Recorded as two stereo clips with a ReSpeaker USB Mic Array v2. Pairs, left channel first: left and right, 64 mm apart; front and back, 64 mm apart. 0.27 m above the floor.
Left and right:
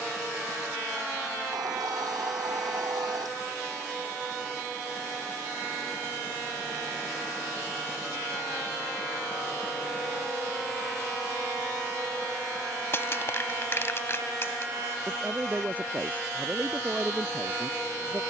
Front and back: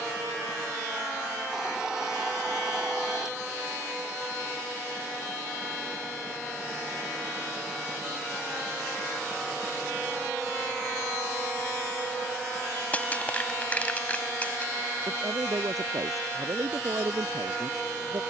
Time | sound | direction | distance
1.5 | a hiss | 100° right | ?
12.9 | crushing | 60° left | ?
15.1 | a man speaking | 155° right | ?